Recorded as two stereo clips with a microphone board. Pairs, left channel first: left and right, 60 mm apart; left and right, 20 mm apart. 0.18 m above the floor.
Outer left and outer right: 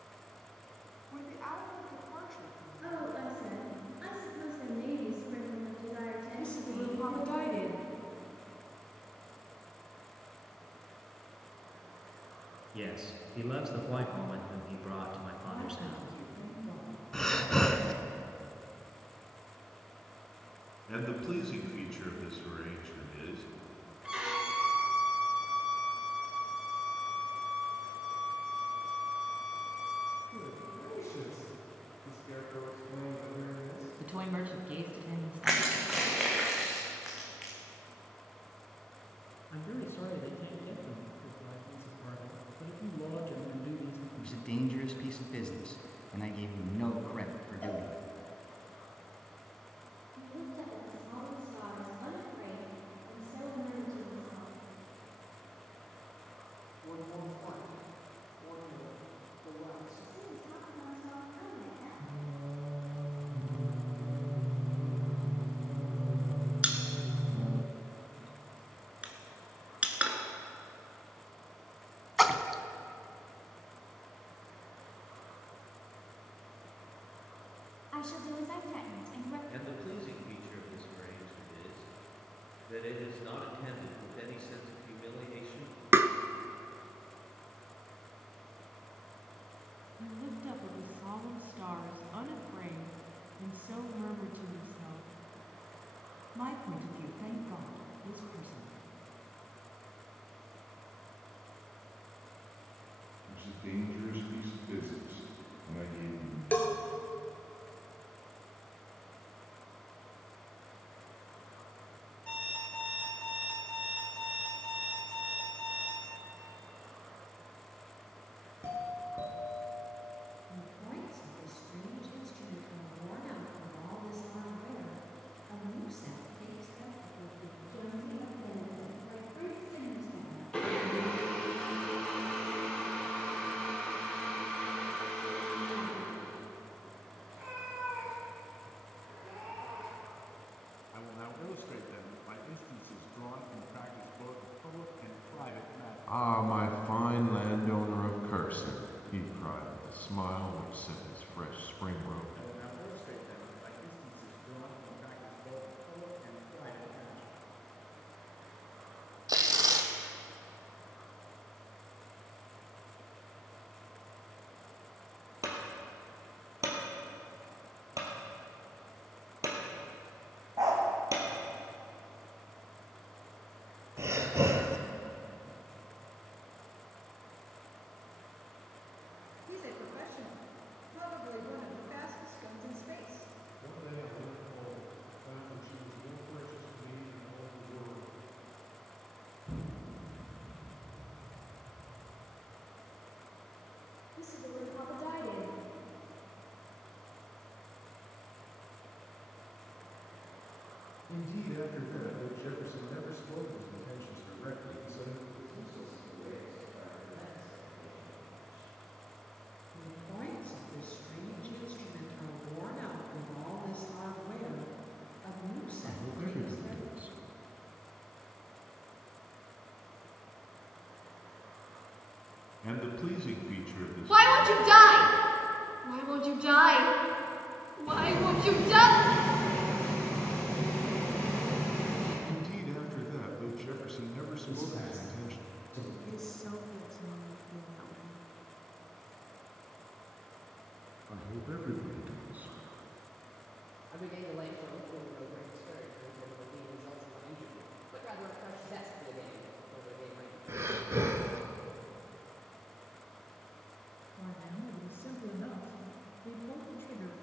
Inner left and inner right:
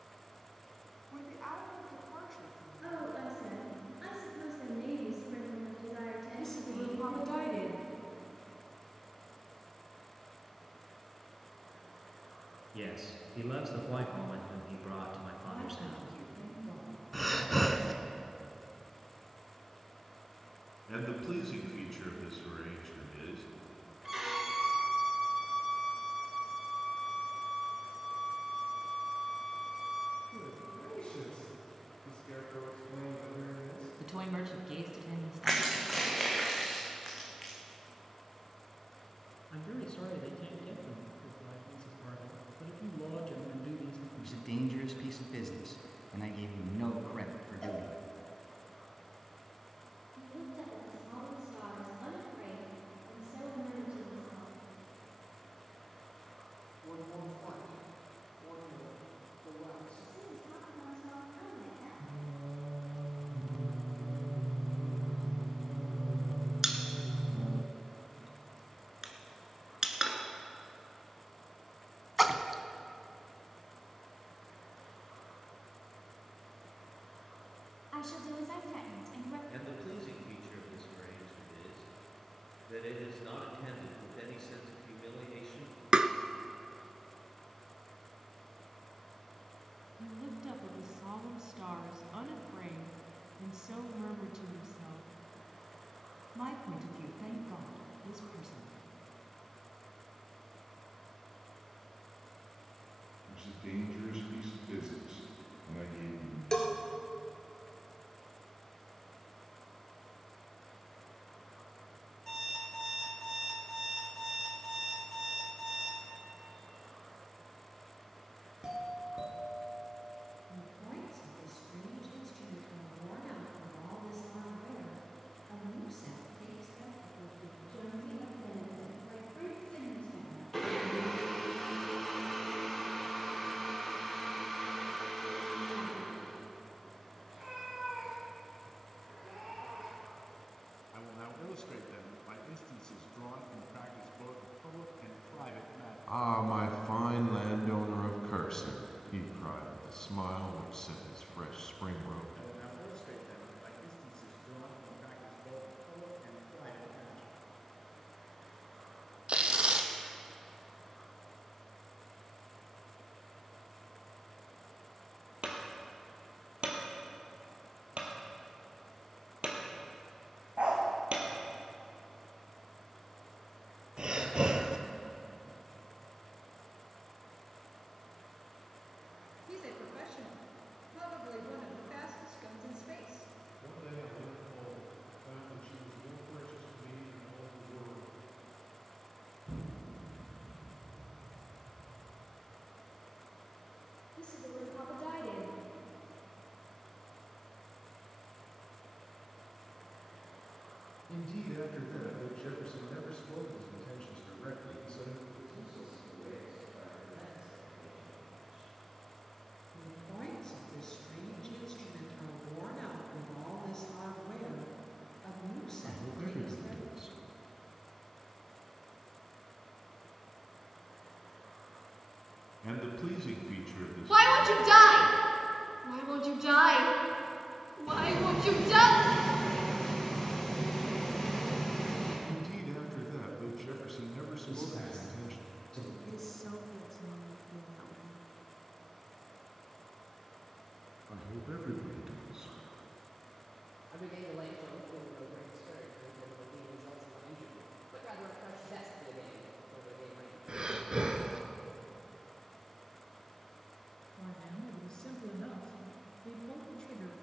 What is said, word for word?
For the hour of departure from Oh, I said, I suppose there may be a sprinkling of desire to This is the room entertain. Papa died in. Yes, he loves the white woman whom he brought to my father's house. And the pleasing feature of this arrangement is the toy merchant gazed at him and smiled. I'm very sorry they can't get them, replied Mister Parker. But if you lodge them and do these... It was a dangerous piece of business, and I gave you no credit for doing it. He looked up at the falling stars, unafraid, and so murmured to himself. One more fight. One more. The last. I couldn't talk to myself out like that. I shall do as I threatened, and what... And the pleasing feature of this arrangement is that it is not attended with any sense of humiliation. He looked up at the solemn stars, unafraid, and so murmured to himself, my point of view, thank God, is personal. It's a dangerous piece of business, and I gave you... Ah, my fine landowner of Cursing, he cried with a smile which set his fresh spring robe. I will now illustrate them by instances drawn from practice both of public and private magic. He's a professional. Probably one of the fastest guns in space. One day I met Paul. I found that she was more precious to me than all the world. This is the room Papa died in. Indeed, after that, Lord Jefferson never spoke of his intentions directly. He said it was useless to wait. The points of this strange instrument are worn out with all this hardware. A new set of things that... And the pleasing feature of this... Why won't you die? Why won't you die? Why won't you die? Indeed, after that, though Jefferson never spoke of his intention. It is so good to know you feel that way. I hope everybody does. I began to lay for a little over a great discouraged when there would be results of my interview, but rather a fresh zest for the game, though the game might be. For him, it was simple enough. He pulled the trigger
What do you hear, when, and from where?
1.1 s a woman speaking: 5° left (ahead or behind), 1.8 m
2.8 s a woman speaking: 15° right (ahead or behind), 3 m
6.4 s a woman speaking: 20° left (ahead or behind), 1.9 m
12.7 s a man speaking: 10° right (ahead or behind), 2.0 m
15.5 s a woman speaking: 65° left (ahead or behind), 3.5 m
17.1 s breathing: 10° left (ahead or behind), 0.7 m
20.9 s a man speaking: 5° left (ahead or behind), 2 m
24.0 s a violin: 15° right (ahead or behind), 1.8 m
30.3 s a man speaking: 55° left (ahead or behind), 3 m
34.0 s a woman speaking: 25° right (ahead or behind), 1.4 m
35.4 s crushing: 5° right (ahead or behind), 3 m
39.5 s a man speaking: 45° left (ahead or behind), 1.7 m
44.2 s a man speaking: 15° left (ahead or behind), 1.0 m
47.6 s a cowbell: 30° left (ahead or behind), 1.4 m
50.2 s a woman speaking: 70° right (ahead or behind), 4 m
56.8 s a woman speaking: 80° left, 6 m
60.0 s a woman speaking: 20° left (ahead or behind), 3.5 m
62.0 s singing: 20° right (ahead or behind), 0.7 m
66.6 s a pop: 20° right (ahead or behind), 1.3 m
72.2 s a splash: centre (ahead or behind), 0.6 m
77.9 s a woman speaking: 15° left (ahead or behind), 1.4 m
79.5 s a man speaking: 15° left (ahead or behind), 2.5 m
85.9 s tapping: 45° right (ahead or behind), 0.6 m
90.0 s a woman speaking: 30° right (ahead or behind), 1.1 m
96.3 s a woman speaking: 30° right (ahead or behind), 1.5 m
103.3 s a man speaking: 35° right (ahead or behind), 3.5 m
106.5 s a bell: 25° left (ahead or behind), 1.7 m
112.3 s an alarm clock: 20° left (ahead or behind), 4 m
118.6 s a doorbell: 45° right (ahead or behind), 3 m
120.5 s a woman speaking: 5° left (ahead or behind), 2.5 m
127.2 s a woman speaking: 75° left (ahead or behind), 5.5 m
130.5 s a blender: 15° left (ahead or behind), 3.5 m
137.3 s a cat meowing: 15° right (ahead or behind), 5.5 m
140.9 s a man speaking: 35° left (ahead or behind), 1.2 m
146.1 s a man speaking: 25° left (ahead or behind), 1.1 m
152.3 s a man speaking: 30° left (ahead or behind), 2 m
159.3 s tearing paper: 80° right, 1.1 m
165.4 s a clunk: 60° right (ahead or behind), 2 m
170.6 s a dog barking: 85° right, 3 m
174.0 s breathing: 55° right (ahead or behind), 0.9 m
179.5 s a woman speaking: 45° right (ahead or behind), 2.5 m
183.6 s a man speaking: 65° left (ahead or behind), 4 m
189.5 s an explosion: 25° right (ahead or behind), 1.9 m
194.2 s a woman speaking: 70° left (ahead or behind), 4 m
201.1 s a man speaking: 50° left (ahead or behind), 2.5 m
205.3 s a man speaking: 50° right (ahead or behind), 4 m
209.7 s a woman speaking: 20° left (ahead or behind), 2.5 m
215.8 s a man speaking: 25° right (ahead or behind), 1.3 m
222.6 s a man speaking: 15° left (ahead or behind), 1.1 m
224.1 s a shout: 15° right (ahead or behind), 1.6 m
227.9 s boiling: 20° left (ahead or behind), 5 m
232.2 s a man speaking: 5° left (ahead or behind), 1.4 m
234.4 s a man speaking: 30° left (ahead or behind), 5 m
236.1 s a woman speaking: 5° left (ahead or behind), 1.3 m
241.1 s a man speaking: 25° right (ahead or behind), 1.7 m
243.9 s a man speaking: centre (ahead or behind), 4.5 m
250.5 s breathing: 50° right (ahead or behind), 1.0 m
254.2 s a woman speaking: 40° left (ahead or behind), 2 m